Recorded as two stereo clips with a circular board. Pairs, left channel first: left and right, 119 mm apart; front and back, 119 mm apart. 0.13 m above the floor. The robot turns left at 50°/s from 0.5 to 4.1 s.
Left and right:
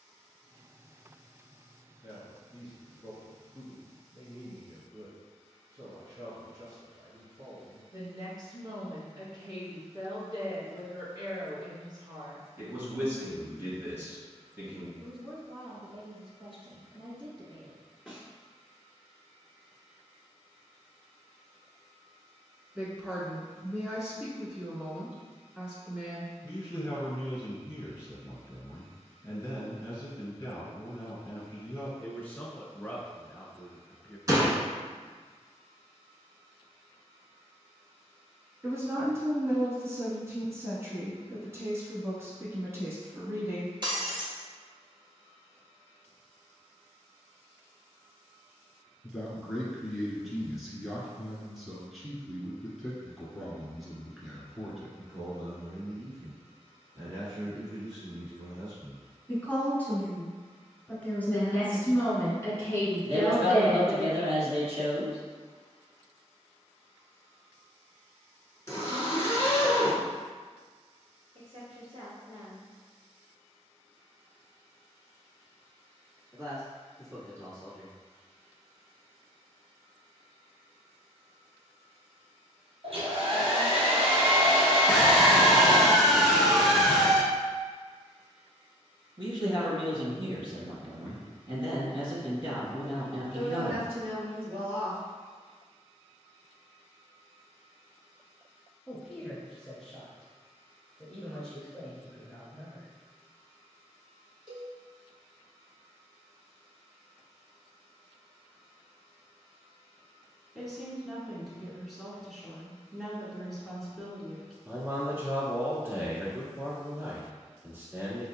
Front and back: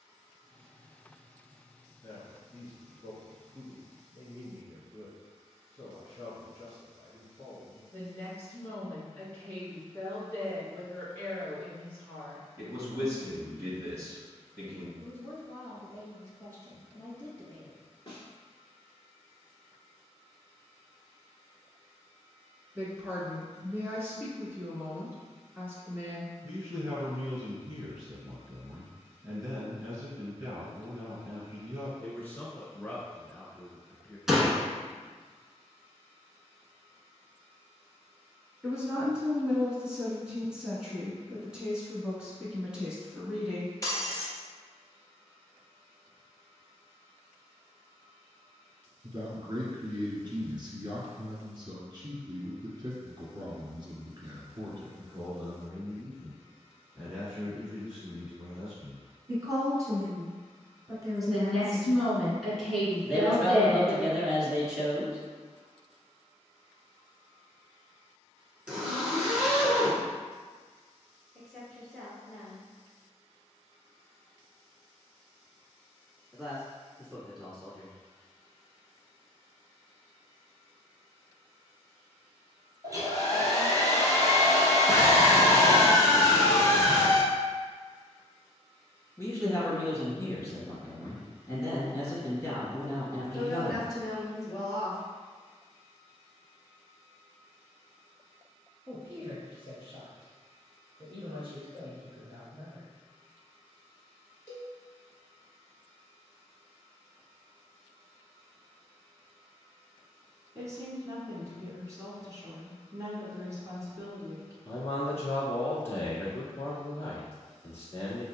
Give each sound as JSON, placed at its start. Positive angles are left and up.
{"t": 2.0, "sound": "a man speaking", "azimuth_deg": -35, "distance_m": 1.7}
{"t": 7.9, "sound": "a woman speaking", "azimuth_deg": -65, "distance_m": 1.8}
{"t": 12.6, "sound": "a man speaking", "azimuth_deg": -145, "distance_m": 1.8}
{"t": 15.0, "sound": "a woman speaking", "azimuth_deg": -65, "distance_m": 1.7}
{"t": 18.1, "sound": "a snare drum", "azimuth_deg": 0, "distance_m": 1.0}
{"t": 22.8, "sound": "a woman speaking", "azimuth_deg": -160, "distance_m": 1.2}
{"t": 26.4, "sound": "a man speaking", "azimuth_deg": 120, "distance_m": 1.7}
{"t": 32.0, "sound": "a man speaking", "azimuth_deg": 40, "distance_m": 1.1}
{"t": 34.3, "sound": "a door slam", "azimuth_deg": -100, "distance_m": 1.0}
{"t": 38.6, "sound": "a woman speaking", "azimuth_deg": -110, "distance_m": 1.1}
{"t": 43.8, "sound": "breaking glass", "azimuth_deg": -55, "distance_m": 1.2}
{"t": 49.0, "sound": "a man speaking", "azimuth_deg": 180, "distance_m": 1.4}
{"t": 55.0, "sound": "a man speaking", "azimuth_deg": -110, "distance_m": 2.0}
{"t": 59.3, "sound": "a woman speaking", "azimuth_deg": 155, "distance_m": 1.4}
{"t": 61.3, "sound": "a woman speaking", "azimuth_deg": 85, "distance_m": 1.6}
{"t": 63.0, "sound": "a man speaking", "azimuth_deg": -95, "distance_m": 1.8}
{"t": 68.7, "sound": "a zipper", "azimuth_deg": 110, "distance_m": 1.3}
{"t": 71.3, "sound": "a woman speaking", "azimuth_deg": -85, "distance_m": 1.9}
{"t": 76.3, "sound": "a man speaking", "azimuth_deg": -95, "distance_m": 1.5}
{"t": 82.8, "sound": "a hair dryer", "azimuth_deg": -120, "distance_m": 1.2}
{"t": 84.9, "sound": "a scream", "azimuth_deg": -5, "distance_m": 1.1}
{"t": 89.2, "sound": "a man speaking", "azimuth_deg": -65, "distance_m": 2.0}
{"t": 93.3, "sound": "a woman speaking", "azimuth_deg": -85, "distance_m": 2.0}
{"t": 98.9, "sound": "a man speaking", "azimuth_deg": 180, "distance_m": 1.3}
{"t": 104.5, "sound": "a cowbell", "azimuth_deg": -70, "distance_m": 1.6}
{"t": 110.5, "sound": "a woman speaking", "azimuth_deg": 175, "distance_m": 1.1}
{"t": 114.7, "sound": "a man speaking", "azimuth_deg": -40, "distance_m": 1.2}